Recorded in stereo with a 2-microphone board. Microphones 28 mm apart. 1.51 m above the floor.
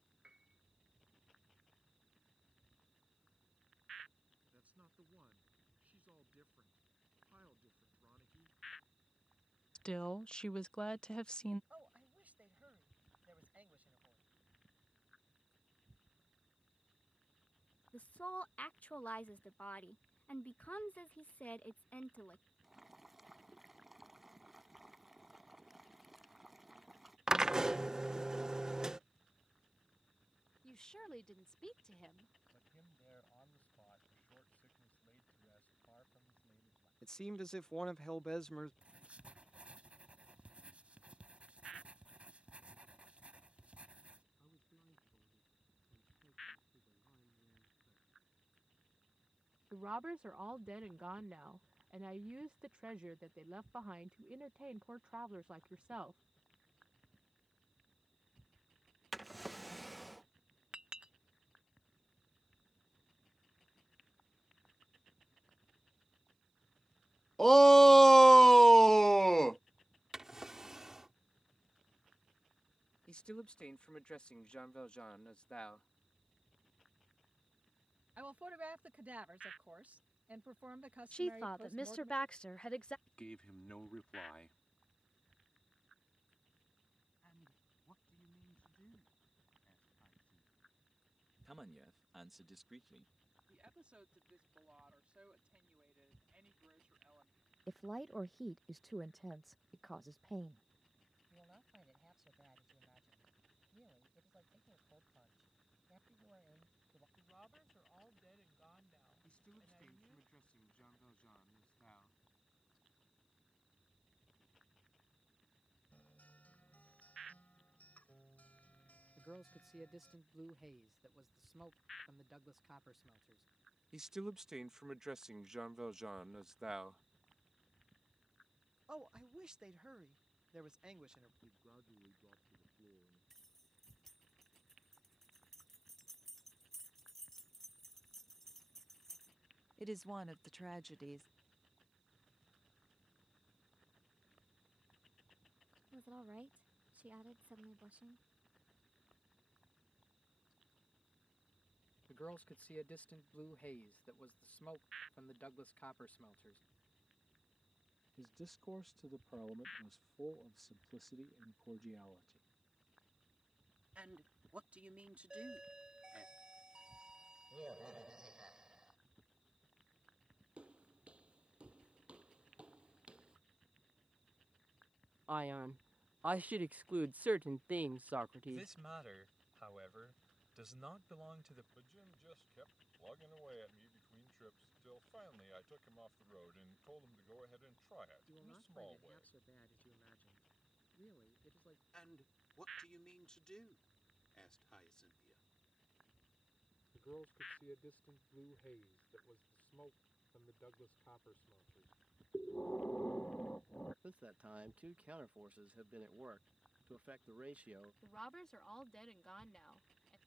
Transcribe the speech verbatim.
That's not the one. She's all different. Pile different, Ronicky. Still, she was glad to have seen. Oh, I wish they'd hurry. There was anguish in her voice. The soul actualizes the body and becomes, as he said, its intellect. You surely didn't speak to him. But him there on the spot, a short sickness laid to rest far from his native land. It seemed as if one of Helbesmer's... I was blindfolded and taken to the line where the robbers are all dead and gone now, and I used the treasure that they left behind to entertain poor travelers like yourself. Oh! He still abstained from addressing Jean Valjean as thou. I will photograph the cadavers, of course, and perform the customary... She thought that Mister Baxter had exact... Gave him no reply. And what do you mean to do? asked Tyson. Kameniev answered discreetly. The episodes of this ballade are so attenuated, any grosser element. If light or heat is too intense, it causes pain. You will not find it half so bad as you imagine. Really, it is like taking a cold plunge. After you are in, the, the robbers are all dead and gone now. He still abstained from addressing Jean Valjean as thou. The girls could see a distant blue haze that was the smoke from the Douglas copper smelters. He still abstained from addressing Jean Valjean as thou. Oh, I wish they'd hurry. There was anguish in her. He gradually dropped to the floor. It is one of the tragedies. Was it all right? She added, suddenly blushing. The girls could see a distant blue haze that was the smoke from the Douglas copper smelters. His discourse to the Parliament was full of simplicity and cordiality. And what do you mean to do? Ion, I should exclude certain things, Socrates. This matter, however, does not belong to the... But Jim just kept plugging away at me between trips, till finally I took him off the road and told him to go ahead and try it. You will not find it half so bad as you imagine. Really, it is like... And what do you mean to do? asked Hyacinthia. The girls could see a distant blue haze that was the smoke from the Douglas copper smelters. Since that time, two counterforces have been at work to affect the ratio. The robbers are all dead and gone now.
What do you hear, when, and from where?
0.2 s a piano: 35° right (ahead or behind)
4.5 s a man speaking: 70° right (ahead or behind)
9.8 s a woman speaking: 35° left (ahead or behind)
11.7 s a man speaking: 75° right (ahead or behind)
17.9 s a woman speaking: 75° left (ahead or behind)
22.6 s boiling: 10° right (ahead or behind)
27.3 s a drill: 25° right (ahead or behind)
30.6 s a woman speaking: 30° left (ahead or behind)
32.5 s a man speaking: 85° left
37.0 s a man speaking: 25° left (ahead or behind)
38.8 s writing: 55° right (ahead or behind)
44.4 s a man speaking: 50° left (ahead or behind)
49.7 s a woman speaking: 55° right (ahead or behind)
59.1 s a drawer: centre (ahead or behind)
60.7 s a clink: 45° right (ahead or behind)
67.4 s a shout: 15° left (ahead or behind)
70.1 s a drawer: 20° right (ahead or behind)
73.1 s a man speaking: 45° left (ahead or behind)
78.2 s a woman speaking: 80° right
81.1 s a woman speaking: 40° left (ahead or behind)
83.1 s a man speaking: 40° left (ahead or behind)
87.2 s a man speaking: 55° left (ahead or behind)
91.5 s a man speaking: 5° right (ahead or behind)
93.5 s a woman speaking: 50° right (ahead or behind)
97.7 s a woman speaking: centre (ahead or behind)
101.3 s a man speaking: 10° right (ahead or behind)
107.2 s a woman speaking: 5° left (ahead or behind)
109.2 s a man speaking: 45° left (ahead or behind)
115.9 s a guitar: 80° left
119.2 s a man speaking: 10° right (ahead or behind)
123.9 s a man speaking: 20° right (ahead or behind)
128.9 s a man speaking: 30° right (ahead or behind)
131.4 s a man speaking: 15° right (ahead or behind)
133.3 s keys jangling: 15° left (ahead or behind)
139.8 s a woman speaking: 5° left (ahead or behind)
145.9 s a woman speaking: 80° right
152.1 s a man speaking: 80° left
158.2 s a man speaking: 10° left (ahead or behind)
163.9 s a man speaking: 55° right (ahead or behind)
165.3 s a doorbell: 30° right (ahead or behind)
170.6 s footsteps: 50° right (ahead or behind); by 173.4 s 45° right (ahead or behind)
175.3 s a man speaking: 80° right
178.5 s a man speaking: 15° right (ahead or behind)
181.8 s a man speaking: 10° left (ahead or behind)
188.3 s a man speaking: 80° left
191.9 s a man speaking: 30° left (ahead or behind)
196.9 s a man speaking: 80° left
202.3 s breathing: 65° left (ahead or behind)
204.0 s a man speaking: 65° right (ahead or behind)
208.0 s a woman speaking: 25° left (ahead or behind)